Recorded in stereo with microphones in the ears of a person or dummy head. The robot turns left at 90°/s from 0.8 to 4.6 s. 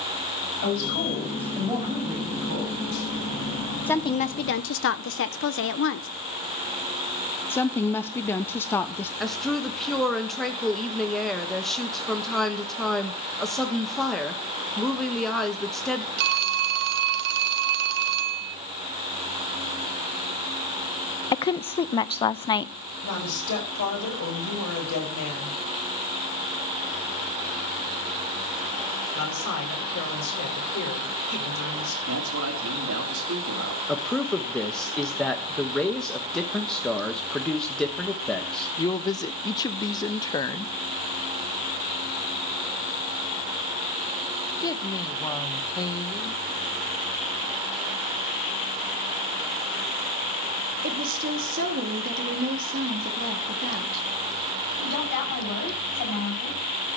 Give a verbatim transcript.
I was cold and more hungry than cold. Something must be done to stop this expose at once. Something must be done to stop this. As through the pure and tranquil evening air there shoots from time to time a sudden fire, moving the eyes that stead... I couldn't sleep much last night. Not a step farther or you are a dead man. Not a sign of Carolyn Smith appearing even during this. That's what I came down to speak about. A proof of this is that the rays of different stars produce different effects. You will visit each of these in turn. Give me one, please. It was still so early that there were no signs of life without. You don't doubt my word, said my uncle.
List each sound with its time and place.
0.6 s a woman speaking: 70° left, 7 m; by 2.8 s 110° right, 7 m
3.9 s a woman speaking: 170° left, 0.9 m; by 6.1 s 105° left, 0.9 m
7.5 s a woman speaking: 15° left (ahead or behind), 0.6 m
9.2 s a woman speaking: 5° left (ahead or behind), 1.3 m
16.2 s a phone ringing: 50° right (ahead or behind), 0.6 m
21.3 s a woman speaking: 25° left (ahead or behind), 0.5 m
23.0 s a woman speaking: 85° left, 5.5 m
29.1 s a man speaking: 85° left, 5.5 m
32.1 s a man speaking: 80° right, 2.5 m
33.9 s a man speaking: 10° left (ahead or behind), 1.1 m
38.8 s a man speaking: 20° left (ahead or behind), 0.7 m
44.6 s a woman speaking: 15° left (ahead or behind), 1.0 m
50.8 s a woman speaking: 45° right (ahead or behind), 2 m
54.8 s a woman speaking: 60° left (ahead or behind), 8.5 m